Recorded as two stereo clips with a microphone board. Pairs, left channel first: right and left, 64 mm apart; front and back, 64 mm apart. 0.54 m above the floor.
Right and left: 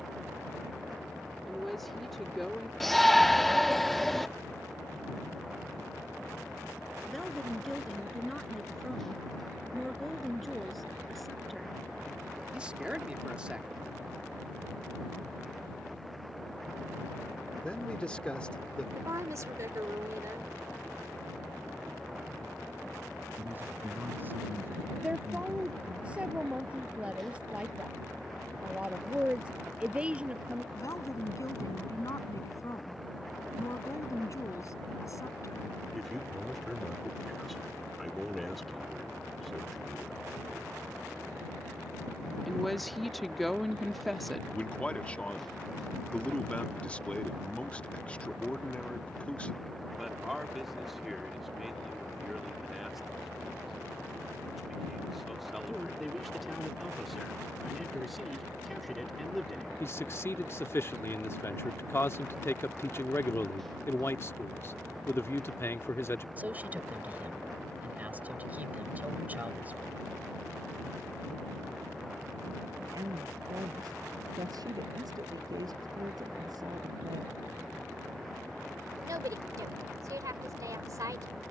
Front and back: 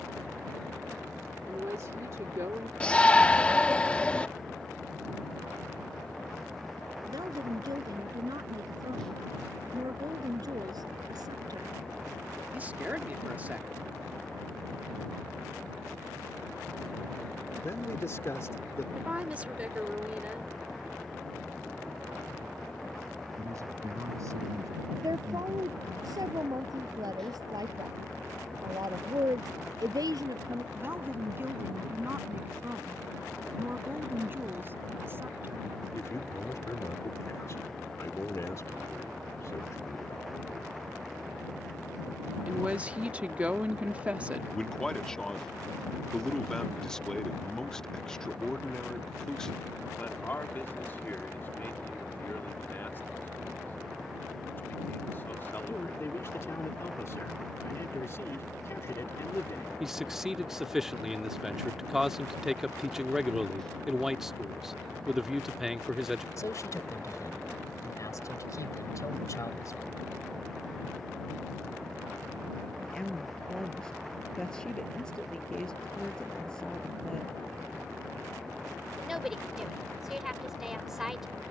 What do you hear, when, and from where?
1.5 s a woman speaking: 175° right
2.8 s a shout: 10° right
7.0 s a woman speaking: straight behind
12.5 s a man speaking: 145° left
17.6 s a man speaking: 25° right
18.9 s a woman speaking: 115° left
23.4 s a man speaking: 145° left
25.0 s a woman speaking: 160° left
30.7 s a woman speaking: 125° right
36.0 s a man speaking: straight ahead
42.5 s a woman speaking: 175° right
44.5 s a man speaking: 60° right
50.0 s a man speaking: 5° left
55.7 s a man speaking: straight ahead
59.8 s a man speaking: 100° right
66.4 s a man speaking: 25° left
72.8 s a woman speaking: 80° left
79.0 s a woman speaking: 95° left